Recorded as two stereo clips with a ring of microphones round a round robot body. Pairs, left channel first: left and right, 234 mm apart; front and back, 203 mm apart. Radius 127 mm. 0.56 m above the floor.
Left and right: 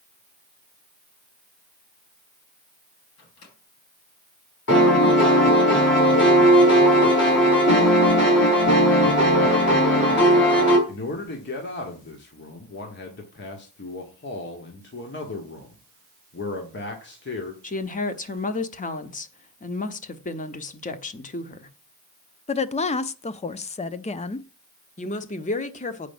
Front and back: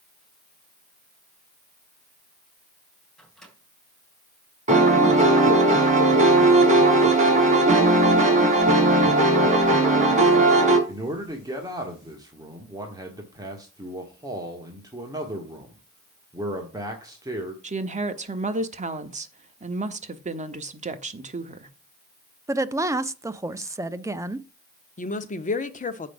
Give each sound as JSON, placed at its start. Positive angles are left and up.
{"t": 3.2, "sound": "a microwave", "azimuth_deg": 90, "distance_m": 3.5}
{"t": 4.7, "sound": "a piano", "azimuth_deg": 130, "distance_m": 5.0}
{"t": 10.9, "sound": "a man speaking", "azimuth_deg": 110, "distance_m": 1.6}
{"t": 17.6, "sound": "a woman speaking", "azimuth_deg": 135, "distance_m": 1.2}
{"t": 22.5, "sound": "a woman speaking", "azimuth_deg": 120, "distance_m": 0.7}
{"t": 25.0, "sound": "a woman speaking", "azimuth_deg": 40, "distance_m": 1.1}